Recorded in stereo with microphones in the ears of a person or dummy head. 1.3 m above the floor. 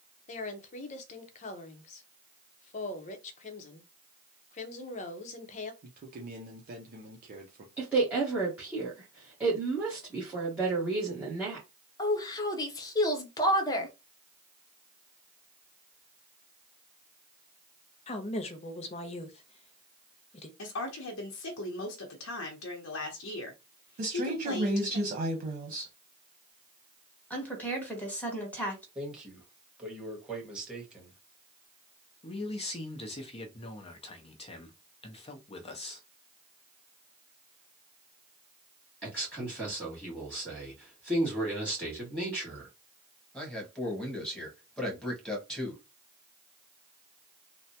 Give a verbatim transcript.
They are in three distinct colorings: full, rich crimson, crimson rose, and pale. We took him in and fed him and cared for him. If they ever appear, it must be for a better reason than that. Oh, how these heels bother! How miserable was my youth. It is... As Archer had been sickly most of the time during the last year. The stranger raised his eyebrows. Unprepared for this sudden attack. Thank you, but you were quite mistaken. Really seemed as if he had known our Tiny Tim and felt with us. Ex confesso, he will say. Things were in a state of nature. I had four windows here, but I bricked up two.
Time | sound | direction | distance
0.3 | a woman speaking | 45° left (ahead or behind) | 0.7 m
5.8 | a man speaking | 45° right (ahead or behind) | 0.7 m
7.8 | a woman speaking | 5° right (ahead or behind) | 1.1 m
12.0 | a woman speaking | 25° left (ahead or behind) | 0.8 m
18.1 | a woman speaking | 35° left (ahead or behind) | 0.5 m
20.6 | a woman speaking | 80° left | 0.8 m
24.0 | a woman speaking | 50° right (ahead or behind) | 0.8 m
27.3 | a woman speaking | 5° left (ahead or behind) | 1.2 m
28.9 | a man speaking | 5° right (ahead or behind) | 1.5 m
32.2 | a man speaking | 30° left (ahead or behind) | 0.6 m
39.0 | a man speaking | 5° right (ahead or behind) | 1.8 m
43.3 | a man speaking | 5° left (ahead or behind) | 1.4 m